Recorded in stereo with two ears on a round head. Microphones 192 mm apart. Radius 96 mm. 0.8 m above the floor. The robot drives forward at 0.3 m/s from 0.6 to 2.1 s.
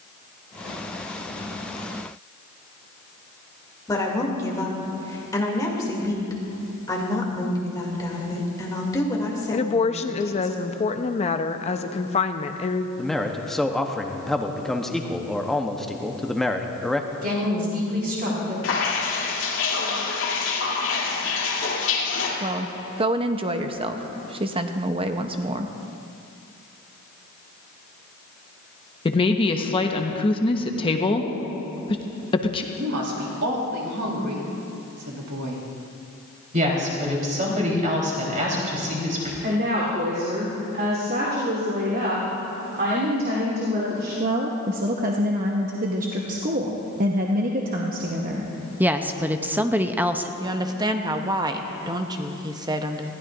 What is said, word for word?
But I won't give up. And I never say beat. I'm not going to be knocked out of it, and I'll do what I say. An abortion is as important a matter as a confinement, and the merit of so offering a pebble becomes equal, or almost equal, to the merit of erect. Daniel is deeply struck with Well, go and enjoy yourself. She sent him away once more. It may be a slight uncouthness at table, but a pecu- You must be awfully hungry, said the boy. Yes, but if somebody else had asked to see his... And now, Cloister, as Satchel is laid up, I am intending to let the... Well, his little cousin and I went to the district school and had many good times together. Yes, but if somebody else... You understand how why, don't you? He said under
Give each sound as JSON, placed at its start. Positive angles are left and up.
{"t": 3.9, "sound": "a woman speaking", "side_deg": 15, "distance_m": 2.5}
{"t": 9.5, "sound": "a woman speaking", "side_deg": 30, "distance_m": 0.6}
{"t": 13.0, "sound": "a man speaking", "side_deg": 0, "distance_m": 0.8}
{"t": 17.2, "sound": "a woman speaking", "side_deg": -45, "distance_m": 5.0}
{"t": 18.6, "sound": "dripping", "side_deg": 65, "distance_m": 2.5}
{"t": 22.4, "sound": "a woman speaking", "side_deg": -25, "distance_m": 0.6}
{"t": 29.1, "sound": "a woman speaking", "side_deg": 25, "distance_m": 0.9}
{"t": 32.7, "sound": "a woman speaking", "side_deg": -75, "distance_m": 3.0}
{"t": 36.5, "sound": "a woman speaking", "side_deg": -35, "distance_m": 3.5}
{"t": 39.4, "sound": "a woman speaking", "side_deg": -45, "distance_m": 3.0}
{"t": 44.2, "sound": "a woman speaking", "side_deg": -40, "distance_m": 0.9}
{"t": 48.8, "sound": "a woman speaking", "side_deg": -10, "distance_m": 0.5}
{"t": 50.4, "sound": "a woman speaking", "side_deg": -20, "distance_m": 0.8}